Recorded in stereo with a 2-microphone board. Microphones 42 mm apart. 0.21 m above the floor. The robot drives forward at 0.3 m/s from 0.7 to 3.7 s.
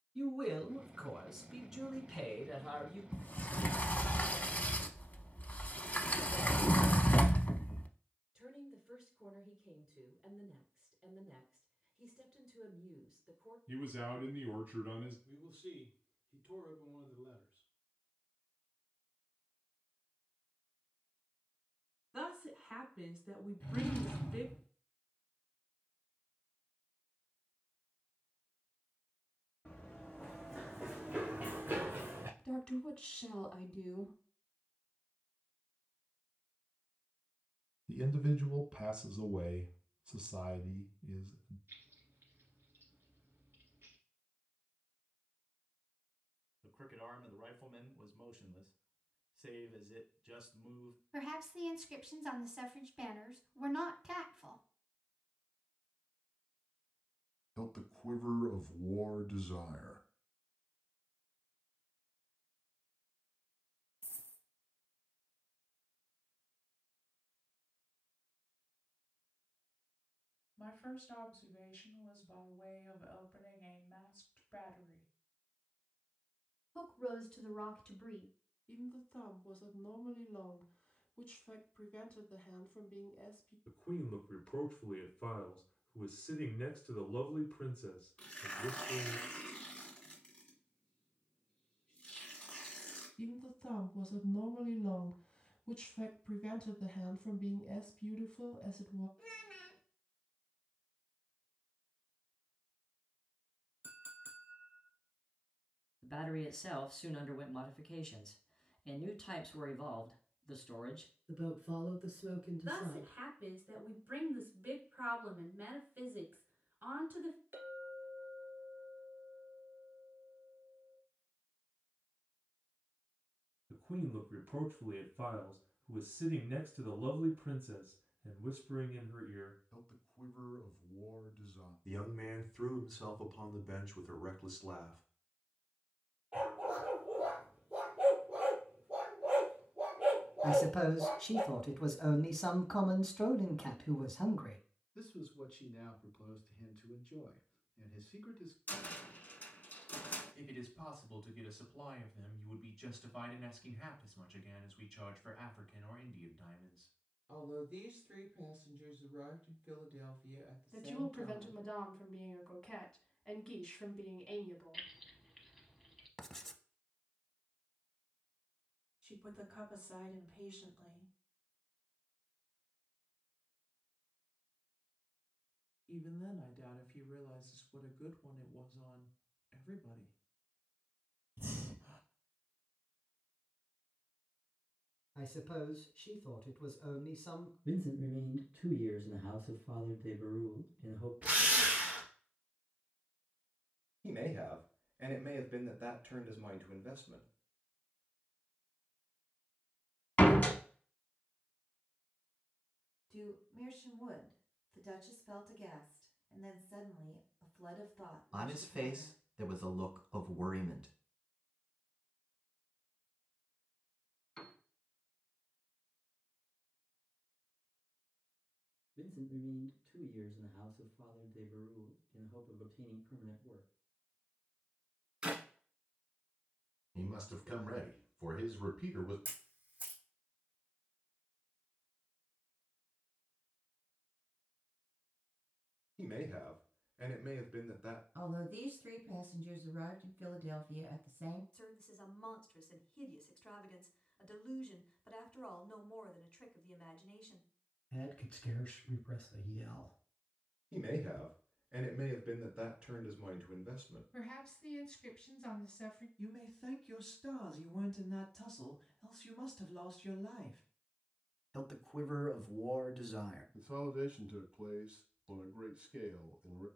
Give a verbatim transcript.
You will, of course, be duly paid at our... U Turning the first corner he came to, and the next, and the next, he stepped into a mews. The court... He was out in the orchard on his... We will see. He tore open one of the letters. Thus it happens that we bring this big... Doctor, what shall I do? The individual passes away. Society is... The crooked arm of the rifleman was motionless, save as it just moved. Perhaps the inscriptions on the suffrage banners were not tactful. Felt the quiver of war desire. My first observation was by way of opening a masked battery. Hook rose to the rock to breathe. Even the thumb was abnormally long, which fact prevented the hand from being S P. The queen looked reproachfully at Files, who was sitting next to the lovely princess, and whispering... Even the thumb was abnormally long, which fact prevented the hand from being as beautiful as it was. The battery itself soon underwent modifications, and new types were evolved. The storage. The boat followed the smoke into sight. Thus it happens that we bring this big problem in metaphysics onto the... The queen looked reproachfully at Files, who was sitting next to the lovely princess, and whispering in her ear, felt the quiver of war desire. The young man threw himself upon the bench with a reckless laugh. I suppose she thought it was only some common strolling cat who was hungry. This was what she now proposed to him to enjoy, and his secret is... If it is possible to get a supply of them, you would be justified in asking half as much again as we charge for African or Indian diamonds. Although these three passengers arrived in Philadelphia at the, the same time... The jewel prevented Madame from being a coquette, and Guiche from being amiable. She put the cup aside impatiently. Even then, I doubt if he realizes what a good one it was on everybody. I suppose she thought it was only some... Vincent remained two years in the house of Father de Berulle in hope... He may have, and it may have been that that turned his mind to investment. To Meerschaum Wood, the Duchess felt aghast, and then suddenly a flood of thought. On his face, there was a look of worriment. Vincent remained two years in the house of Father de Berulle in the hope of obtaining permanent work. He must have come ready, for his repeater was... He may have, and it may have been that that... Although these three passengers arrived in Philadelphia at the same... Sir, this is a monstrous and hideous extravagance, a delusion, but after all, no more than a trick of the imagination. Ed could scarce repress a yell. He may have, and it may have been that that turned his mind to investment. Perhaps the inscriptions on the suffrage... You may thank your stars you weren't in that tussle, else you must have lost your life. Felt the quiver of war desire. Consolidation took place on a great scale in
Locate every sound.
0.1 s a man speaking: 10° right (ahead or behind), 1.7 m; by 3.0 s 5° right (ahead or behind), 2.5 m
3.1 s a sliding door: 45° left (ahead or behind), 0.5 m
8.3 s a woman speaking: 10° right (ahead or behind), 2.5 m
13.7 s a man speaking: 40° right (ahead or behind), 3.5 m
15.2 s a man speaking: 30° right (ahead or behind), 3 m
22.1 s a woman speaking: 10° right (ahead or behind), 1.8 m
23.6 s a drawer: 45° left (ahead or behind), 2.5 m
29.6 s running footsteps: 25° left (ahead or behind), 1.4 m; by 32.3 s 60° right (ahead or behind), 1.3 m
32.4 s a woman speaking: 30° left (ahead or behind), 1.3 m
37.9 s a man speaking: 20° right (ahead or behind), 1.1 m
41.7 s keys jangling: 60° right (ahead or behind), 2.5 m
46.6 s a man speaking: 15° right (ahead or behind), 1.1 m
51.1 s a woman speaking: 10° right (ahead or behind), 1.0 m
57.6 s a man speaking: 20° left (ahead or behind), 1.0 m
64.0 s a dropped coin: 65° right (ahead or behind), 1.6 m
70.6 s a woman speaking: 35° left (ahead or behind), 2.5 m
76.8 s a woman speaking: 20° left (ahead or behind), 1.4 m
78.7 s a woman speaking: 40° left (ahead or behind), 1.2 m
83.7 s a man speaking: 30° left (ahead or behind), 2 m
88.2 s tearing paper: 25° left (ahead or behind), 1.7 m
93.2 s a woman speaking: 25° left (ahead or behind), 1.6 m
99.2 s a child speaking: 25° left (ahead or behind), 1.1 m
103.8 s a clink: 50° right (ahead or behind), 1.9 m
106.0 s a man speaking: 15° left (ahead or behind), 1.1 m
111.3 s a woman speaking: 15° right (ahead or behind), 2.5 m
112.7 s a woman speaking: 45° right (ahead or behind), 3 m
117.5 s a clink: 50° right (ahead or behind), 2.5 m
123.7 s a man speaking: 50° right (ahead or behind), 3 m
129.7 s a man speaking: 25° left (ahead or behind), 1.2 m
131.8 s a man speaking: 10° left (ahead or behind), 1.3 m
136.3 s a dog barking: 20° right (ahead or behind), 1.8 m
140.4 s a man speaking: 20° left (ahead or behind), 1.0 m
144.9 s a man speaking: 25° left (ahead or behind), 1.6 m
148.7 s a cupboard door: 45° left (ahead or behind), 0.6 m
150.3 s a man speaking: centre (ahead or behind), 2.5 m
157.3 s a woman speaking: 25° right (ahead or behind), 2.5 m
160.7 s a woman speaking: 15° left (ahead or behind), 1.3 m
164.7 s keys jangling: centre (ahead or behind), 0.9 m
166.2 s writing: 10° left (ahead or behind), 0.5 m
169.0 s a woman speaking: 10° right (ahead or behind), 2.5 m
175.9 s a woman speaking: 30° left (ahead or behind), 1.8 m
181.4 s breathing: 55° right (ahead or behind), 3 m
185.2 s a man speaking: 35° left (ahead or behind), 1.6 m
187.7 s a man speaking: 35° right (ahead or behind), 2 m
191.2 s a drill: 30° right (ahead or behind), 2.5 m
194.0 s a man speaking: 40° right (ahead or behind), 2.5 m
200.2 s a door slam: 40° left (ahead or behind), 0.9 m
203.1 s a woman speaking: 5° left (ahead or behind), 1.6 m
208.3 s a man speaking: 20° right (ahead or behind), 1.7 m
214.4 s a piano: 15° left (ahead or behind), 0.8 m
219.0 s a man speaking: 15° right (ahead or behind), 2.5 m
225.2 s a clap: 25° right (ahead or behind), 1.6 m
226.9 s a man speaking: 10° right (ahead or behind), 1.5 m
229.2 s a camera shutter: 35° right (ahead or behind), 2.0 m
236.0 s a man speaking: 20° right (ahead or behind), 1.8 m
238.2 s a woman speaking: 55° right (ahead or behind), 3 m
241.5 s a woman speaking: 30° left (ahead or behind), 1.4 m
247.9 s a man speaking: 30° left (ahead or behind), 1.4 m
250.7 s a man speaking: 25° right (ahead or behind), 2.5 m
254.1 s a woman speaking: 20° left (ahead or behind), 1.8 m
256.2 s a man speaking: 10° left (ahead or behind), 1.6 m
261.5 s a man speaking: 10° left (ahead or behind), 1.0 m
263.5 s a man speaking: 25° right (ahead or behind), 1.1 m